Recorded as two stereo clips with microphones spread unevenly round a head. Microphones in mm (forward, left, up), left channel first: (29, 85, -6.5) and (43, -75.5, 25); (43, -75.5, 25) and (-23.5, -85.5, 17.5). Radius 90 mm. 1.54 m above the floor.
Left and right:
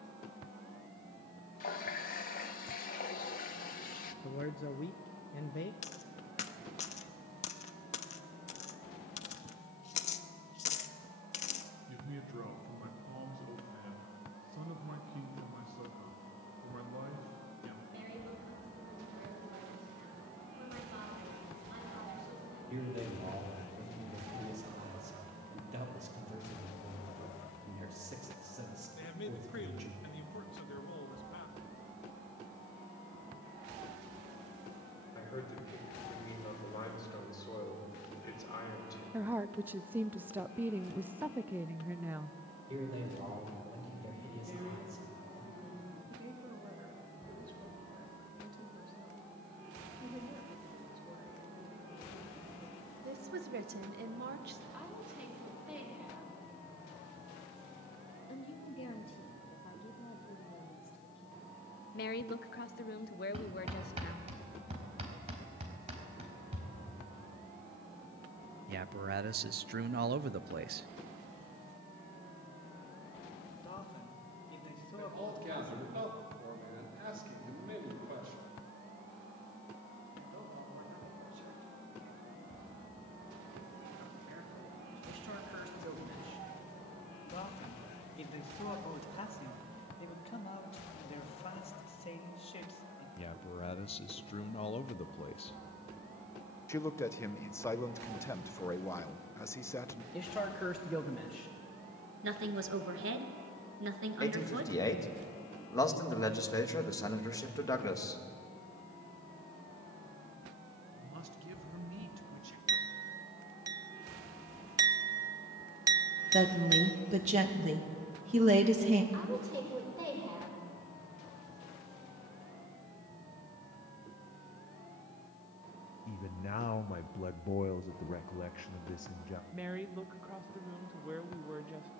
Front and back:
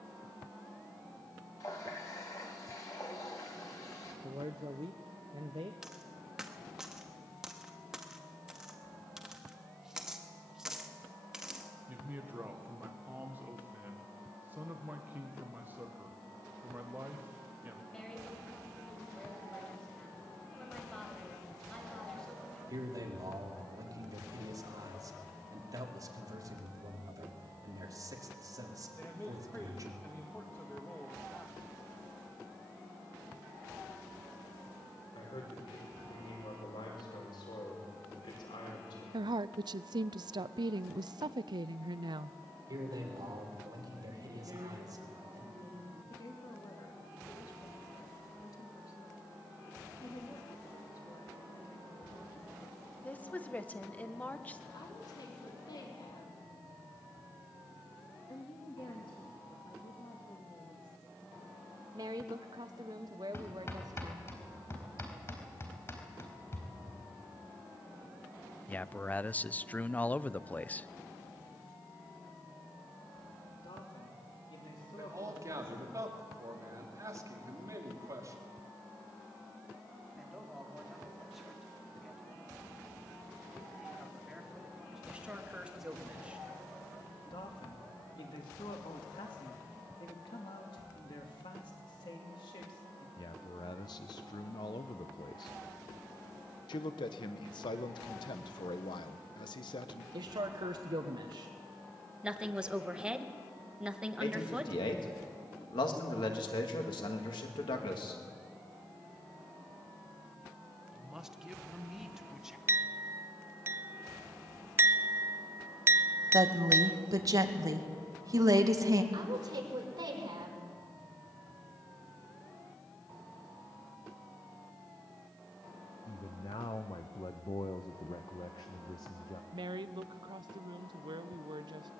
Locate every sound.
1.6 s a running tap: 60° left, 1.3 m
4.2 s a man speaking: 140° left, 0.5 m
5.8 s a dropped coin: 100° left, 0.9 m
11.9 s a man speaking: 110° right, 1.6 m
17.9 s a woman speaking: 70° right, 7.5 m
22.7 s a man speaking: 140° right, 4 m
28.9 s a man speaking: 85° left, 1.7 m
35.1 s a man speaking: 25° left, 5 m
39.1 s a woman speaking: 165° right, 0.5 m
42.7 s a man speaking: 145° right, 5.5 m
44.4 s a woman speaking: 125° right, 4 m
46.1 s a woman speaking: 20° right, 3 m
53.0 s a woman speaking: 60° right, 1.7 m
54.7 s a woman speaking: 5° right, 4.5 m
58.3 s a woman speaking: 40° left, 2 m
61.9 s a woman speaking: 135° left, 0.8 m
63.3 s hammering: 40° right, 4 m
68.7 s a man speaking: 60° right, 0.6 m
73.6 s a man speaking: 35° left, 4 m
75.0 s a man speaking: 130° right, 4 m
80.2 s a man speaking: 85° right, 5 m
85.1 s a man speaking: 95° right, 2 m
87.2 s a man speaking: 40° left, 2 m
93.2 s a man speaking: 40° left, 0.6 m
96.7 s a man speaking: 20° left, 1.0 m
100.1 s a man speaking: 175° right, 1.4 m
102.2 s a woman speaking: 95° right, 2.0 m
104.2 s a man speaking: 25° left, 2.5 m
110.9 s a man speaking: 90° right, 1.9 m
112.7 s a clink: 130° right, 0.6 m
116.3 s a woman speaking: 140° right, 2 m
119.1 s a woman speaking: 155° right, 5.5 m
126.1 s a man speaking: 55° left, 0.6 m
129.5 s a woman speaking: 165° right, 0.7 m